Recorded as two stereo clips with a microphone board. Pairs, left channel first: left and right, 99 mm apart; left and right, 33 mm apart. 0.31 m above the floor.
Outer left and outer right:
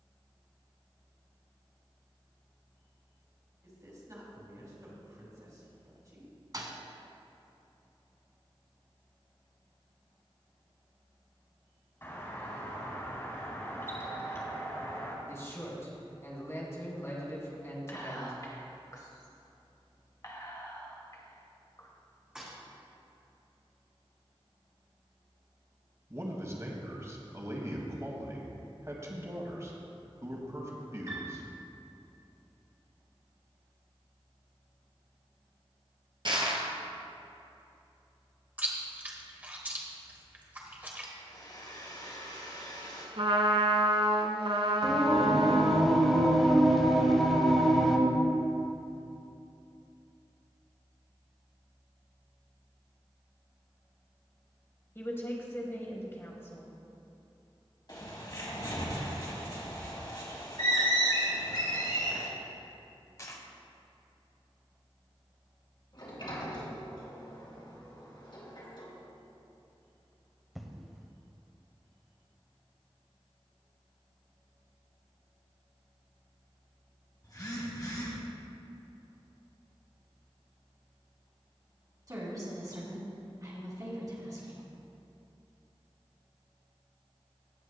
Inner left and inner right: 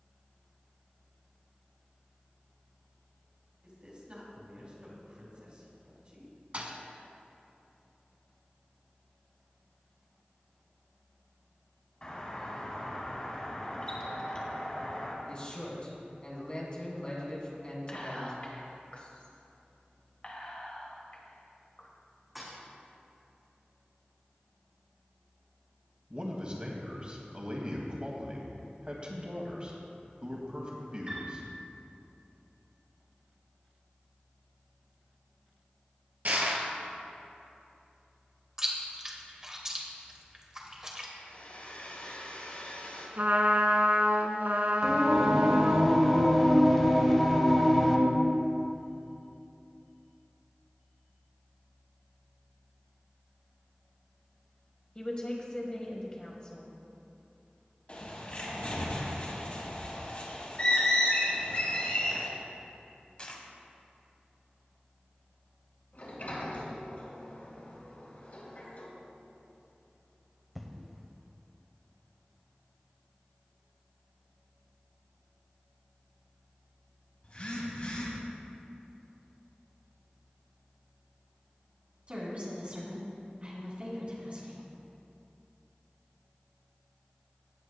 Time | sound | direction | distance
3.6 | a man speaking | 35° right (ahead or behind) | 3 m
6.5 | a thud | 40° right (ahead or behind) | 0.9 m
12.0 | a doorbell | 25° left (ahead or behind) | 2 m
15.2 | a man speaking | 30° left (ahead or behind) | 2 m
17.9 | whispering | 35° left (ahead or behind) | 1.5 m
22.4 | a thud | 10° right (ahead or behind) | 2.5 m
26.1 | a man speaking | 30° right (ahead or behind) | 1.6 m
31.1 | a piano | 35° right (ahead or behind) | 2 m
36.2 | crushing | 55° right (ahead or behind) | 1.4 m
38.6 | chewing | 20° right (ahead or behind) | 1.2 m
41.1 | a hair dryer | 50° left (ahead or behind) | 3 m
43.2 | a trumpet | 65° right (ahead or behind) | 0.7 m
44.8 | singing | centre (ahead or behind) | 1.3 m
55.0 | a woman speaking | 25° left (ahead or behind) | 1.6 m
57.9 | a bird | 45° left (ahead or behind) | 2.0 m
63.2 | a dropped coin | 35° left (ahead or behind) | 1.0 m
65.9 | a sliding door | 55° left (ahead or behind) | 2.5 m
70.5 | an explosion | centre (ahead or behind) | 0.9 m
77.2 | a phone buzzing | 40° left (ahead or behind) | 1.9 m
82.1 | a woman speaking | 40° right (ahead or behind) | 3 m